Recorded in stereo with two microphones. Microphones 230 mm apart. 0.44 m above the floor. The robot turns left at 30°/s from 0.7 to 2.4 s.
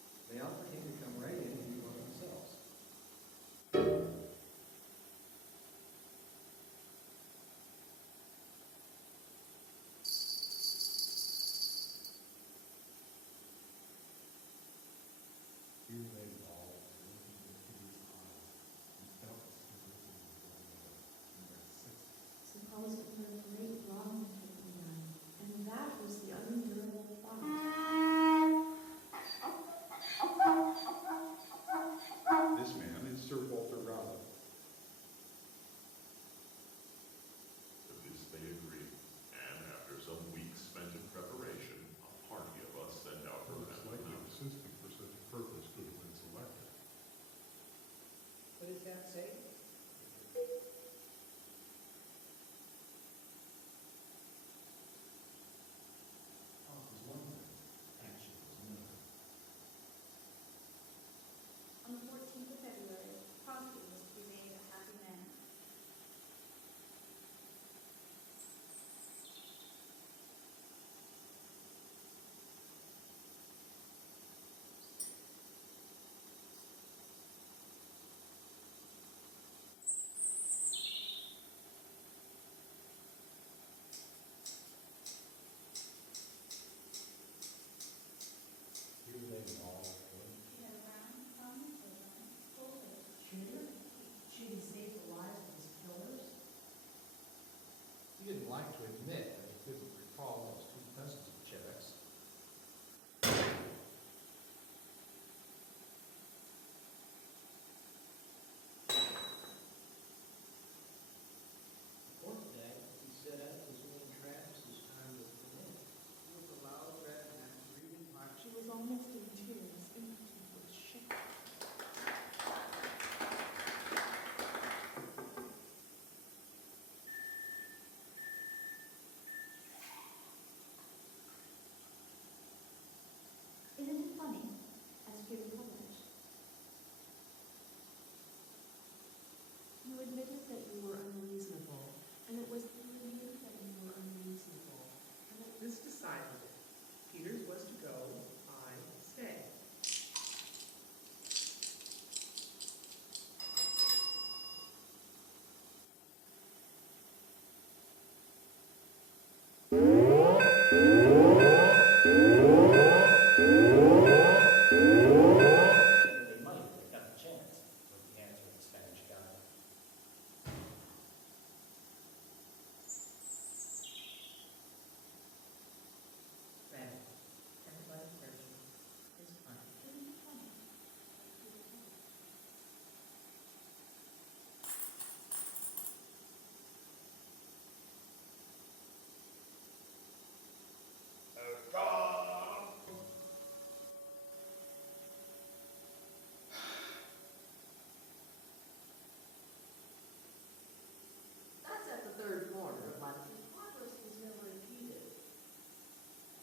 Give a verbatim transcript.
They offered him to come right in and be one of themselves. Here they all looking into his eyes and felt his conviction before the Lord in verse six. Suppose it were a great wrong to be done, and that was the unendurable thought. This man is Sir Walter Raleigh. To this they agreed, and after some weeks spent in preparation, a party of us set out from It's likely existing for such a purpose could have been selected. What does that say? Thought was one thing, action was another. On the fourteenth of February, coffee was to be made a happy man. Here they all He had a round, common children, full of cheer. Should he save the lives of his killers? He didn't like to admit that he couldn't recall those two cousins of Chebecks. The fourth day, he set out his main traps as time would permit. He was a loud, red man, breathing hard. She was almost in tears, impotent with shame. Isn't it funny? As Peter published. You admitted that you were unreasonable, and it was through you that you were unreasonable. And that this decided it. Peter's was to go, I stay. They might if they got the chance, was the answer of the Spanish guide. Ready. Everybody searching is funny. Isn't it funny? That's at the third corner of my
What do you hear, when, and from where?
0.3 s a man speaking: 10° left, 1.8 m; by 2.6 s 40° right, 1.8 m
3.7 s a piano: 15° right (ahead or behind), 1.7 m
10.0 s a bell: 40° right (ahead or behind), 0.5 m
15.9 s a man speaking: 15° left (ahead or behind), 1.9 m
22.4 s a woman speaking: 15° right (ahead or behind), 1.3 m
27.4 s a shout: 10° left (ahead or behind), 0.7 m
32.5 s a man speaking: 5° left (ahead or behind), 1.0 m
37.9 s a man speaking: 5° left (ahead or behind), 1.3 m
43.5 s a man speaking: 5° right (ahead or behind), 1.2 m
48.6 s a man speaking: 30° left (ahead or behind), 1.7 m
50.4 s a cowbell: 10° left (ahead or behind), 0.5 m
56.6 s a man speaking: centre (ahead or behind), 2.5 m
61.8 s a woman speaking: 10° left (ahead or behind), 1.3 m
68.3 s a bird: 25° left (ahead or behind), 1.0 m
75.0 s tapping: 30° left (ahead or behind), 1.6 m
79.8 s a bird: 10° left (ahead or behind), 2 m
83.9 s scissors: 15° right (ahead or behind), 3 m
89.0 s a man speaking: 25° left (ahead or behind), 2 m
90.5 s a woman speaking: 30° left (ahead or behind), 1.8 m
93.2 s a woman speaking: 15° right (ahead or behind), 3 m
98.2 s a man speaking: 20° right (ahead or behind), 1.1 m
103.2 s a gunshot: 65° right (ahead or behind), 0.6 m
108.9 s hammering: 10° right (ahead or behind), 1.1 m
112.0 s a man speaking: 20° right (ahead or behind), 3 m
116.2 s a man speaking: 20° right (ahead or behind), 1.3 m
118.4 s a woman speaking: 25° left (ahead or behind), 0.8 m
121.1 s a clap: 35° right (ahead or behind), 1.3 m
125.0 s knocking: 20° left (ahead or behind), 0.5 m
127.1 s a microwave: 25° left (ahead or behind), 0.5 m
129.5 s a splash: centre (ahead or behind), 2.5 m
133.8 s a woman speaking: 10° right (ahead or behind), 2 m
139.8 s a woman speaking: centre (ahead or behind), 0.7 m
142.7 s a woman speaking: centre (ahead or behind), 2.5 m
145.6 s a woman speaking: 45° right (ahead or behind), 1.1 m
149.8 s chewing: 35° right (ahead or behind), 0.7 m
153.4 s a bell: 10° left (ahead or behind), 0.9 m
159.7 s an alarm: 35° right (ahead or behind), 0.6 m
166.2 s a man speaking: 30° left (ahead or behind), 1.4 m
170.4 s a thud: 15° left (ahead or behind), 2.5 m
172.8 s a bird: 5° left (ahead or behind), 1.6 m
176.7 s a man speaking: 5° right (ahead or behind), 2.5 m
179.8 s a woman speaking: 5° left (ahead or behind), 3 m
184.6 s a dropped coin: 20° left (ahead or behind), 0.8 m
191.4 s singing: 25° right (ahead or behind), 1.7 m
192.9 s a guitar: 60° right (ahead or behind), 1.1 m
196.5 s breathing: 20° right (ahead or behind), 3 m
201.6 s a woman speaking: 15° right (ahead or behind), 1.1 m
203.3 s a woman speaking: 45° right (ahead or behind), 1.4 m